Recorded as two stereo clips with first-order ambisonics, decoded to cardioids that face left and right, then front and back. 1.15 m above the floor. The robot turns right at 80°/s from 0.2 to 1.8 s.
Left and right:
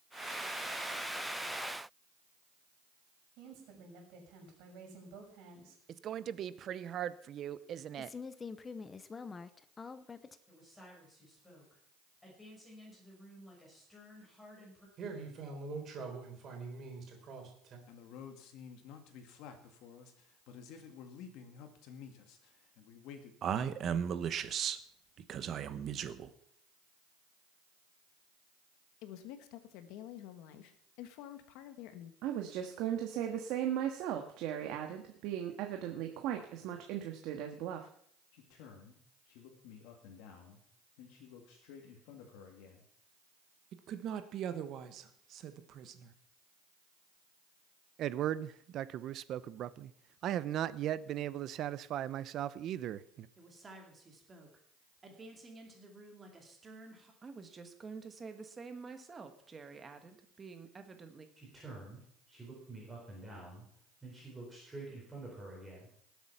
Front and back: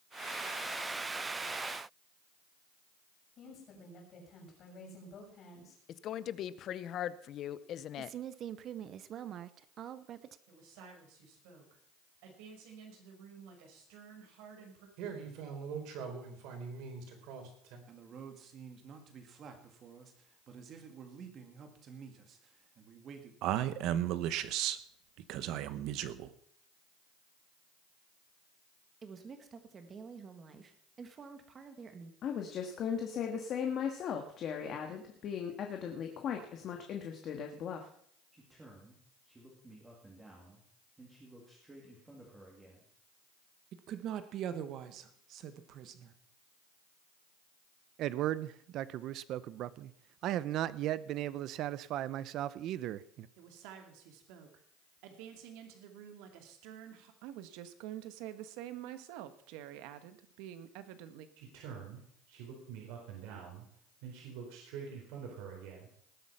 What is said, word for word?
He instantly met the attempt by raising both hands. It's going to be pretty hard for you, isn't it? As soon as the improvement is well marked, I'll repet- It was Cyrus who spoke, advancing into the room like a stern, hardened... Here he found little trouble in finding means to cross the town. And the road seemed not to be flat before us, but as if it were leaping up to meet us, and we waited... I am malicious, because I am miserable. It was mixed up with their daily home life, and formed part of their... I was just going to say the same myself, Jerry added, being evidently quite as much interested as Bluff. She turned, she looked me up and down, then she looked straight in front of her again. It could not be otherwise, said the prisoner. Edward, Doctor Ruth spoke abruptly, I have not yet been able to satisfy myself either. You know. It was Cyrus who spoke, advancing into the room like a stern... I was just going to say the same myself, Jerry added, being evidently... She turned, she looked me up and down, then she looked straight in front of her again.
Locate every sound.
3.4 s a woman speaking: 55° right, 6.5 m
5.9 s a woman speaking: 40° right, 0.6 m
8.0 s a woman speaking: 150° left, 0.7 m
10.5 s a woman speaking: 170° left, 5.5 m
15.0 s a man speaking: 150° right, 4 m
17.9 s a man speaking: 125° left, 2 m
23.4 s a man speaking: 145° right, 1.0 m
29.0 s a woman speaking: 115° left, 1.4 m
32.2 s a woman speaking: 55° right, 1.5 m
38.3 s a man speaking: 100° left, 2.5 m
43.7 s a woman speaking: 135° right, 1.4 m
48.0 s a man speaking: 140° right, 0.6 m
53.4 s a woman speaking: 165° right, 2.5 m
57.2 s a woman speaking: 165° right, 1.4 m
61.4 s a man speaking: 175° right, 4.5 m